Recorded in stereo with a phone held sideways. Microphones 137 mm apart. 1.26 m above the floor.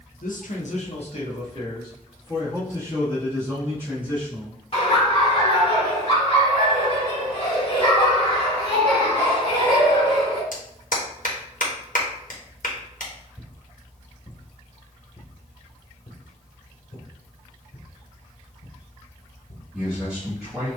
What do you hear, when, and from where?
0.2 s a man speaking: 80° left, 0.9 m; by 4.6 s 15° left (ahead or behind), 3 m
4.7 s laughter: 45° left (ahead or behind), 1.9 m
10.5 s a clap: 75° left (ahead or behind), 1.1 m
13.4 s footsteps: 5° left (ahead or behind), 1.6 m; by 19.6 s 35° left (ahead or behind), 4 m
19.7 s a man speaking: 5° right (ahead or behind), 1.8 m